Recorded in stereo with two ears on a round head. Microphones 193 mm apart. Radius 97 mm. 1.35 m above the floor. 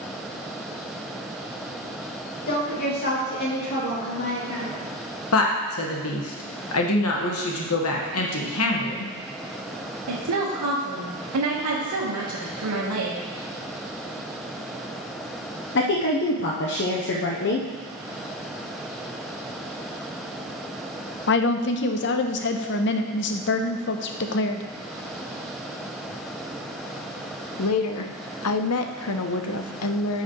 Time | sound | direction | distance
2.5 | a woman speaking | 45° left (ahead or behind) | 2.5 m
5.3 | a woman speaking | 75° left (ahead or behind) | 1.4 m
10.1 | a woman speaking | 80° right | 1.3 m
15.8 | a woman speaking | 55° left (ahead or behind) | 0.8 m
21.3 | a woman speaking | 55° left (ahead or behind) | 0.7 m
27.6 | a woman speaking | 75° left (ahead or behind) | 0.6 m